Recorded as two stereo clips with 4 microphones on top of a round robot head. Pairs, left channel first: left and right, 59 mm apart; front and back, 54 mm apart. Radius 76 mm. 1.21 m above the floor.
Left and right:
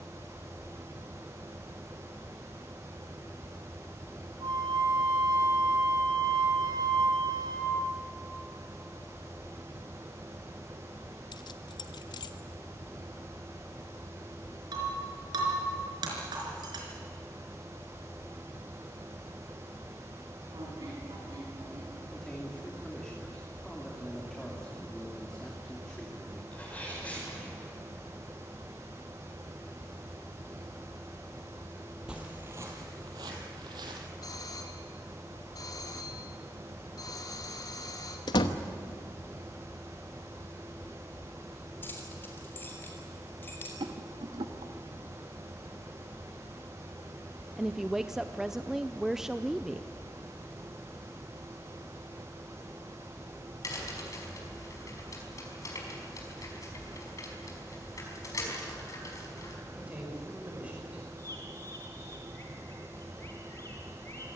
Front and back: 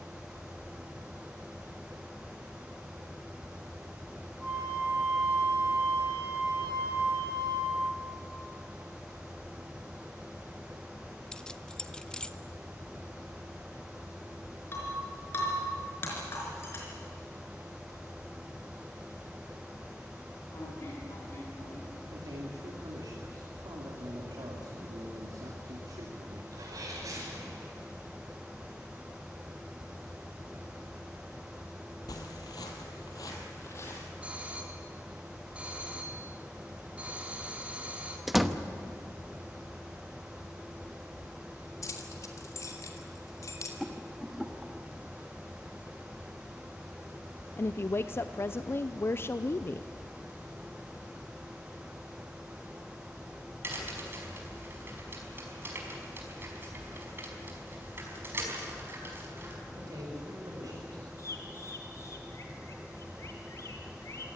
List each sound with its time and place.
4.4 s a flute: 100° right, 8 m
11.3 s keys jangling: 75° left, 0.6 m
14.7 s breaking glass: 60° right, 4.5 m
20.5 s a squeak: 55° right, 8.5 m
22.0 s a man speaking: 175° left, 3 m
26.5 s a sneeze: 165° left, 6 m
32.1 s footsteps: 10° right, 1.6 m; by 34.1 s 65° right, 2 m
34.2 s a doorbell: 110° left, 3.5 m
38.3 s a door slam: 90° left, 1.0 m
41.8 s keys jangling: 25° left, 2.5 m
43.8 s a rattle: 95° right, 1.2 m
47.6 s a woman speaking: 10° right, 0.6 m
53.6 s a crack: 130° left, 5 m
59.7 s a man speaking: 160° right, 5.5 m
61.2 s a bird: 35° left, 2.5 m